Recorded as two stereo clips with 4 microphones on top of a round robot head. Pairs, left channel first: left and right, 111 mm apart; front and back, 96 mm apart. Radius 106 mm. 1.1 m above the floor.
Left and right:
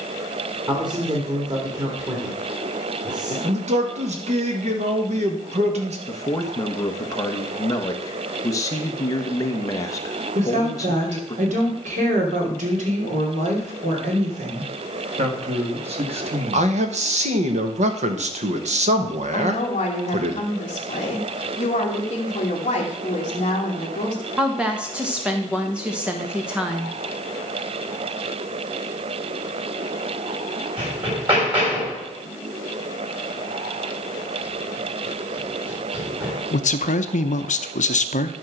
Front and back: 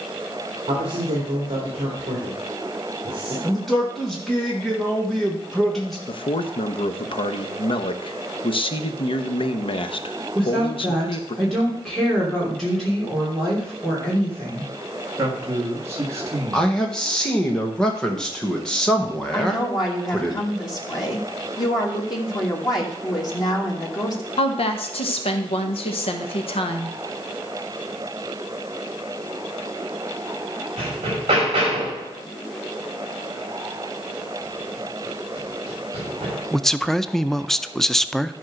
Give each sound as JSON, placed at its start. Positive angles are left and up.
{"t": 0.7, "sound": "a man speaking", "azimuth_deg": -140, "distance_m": 2.5}
{"t": 3.4, "sound": "a man speaking", "azimuth_deg": -90, "distance_m": 2.0}
{"t": 6.1, "sound": "a man speaking", "azimuth_deg": 25, "distance_m": 1.0}
{"t": 10.3, "sound": "a woman speaking", "azimuth_deg": -85, "distance_m": 3.0}
{"t": 15.2, "sound": "a man speaking", "azimuth_deg": -120, "distance_m": 2.0}
{"t": 16.5, "sound": "a man speaking", "azimuth_deg": -85, "distance_m": 1.4}
{"t": 19.3, "sound": "a woman speaking", "azimuth_deg": 45, "distance_m": 1.8}
{"t": 24.4, "sound": "a woman speaking", "azimuth_deg": -10, "distance_m": 1.4}
{"t": 30.8, "sound": "hammering", "azimuth_deg": -135, "distance_m": 5.0}
{"t": 36.5, "sound": "a man speaking", "azimuth_deg": 85, "distance_m": 0.6}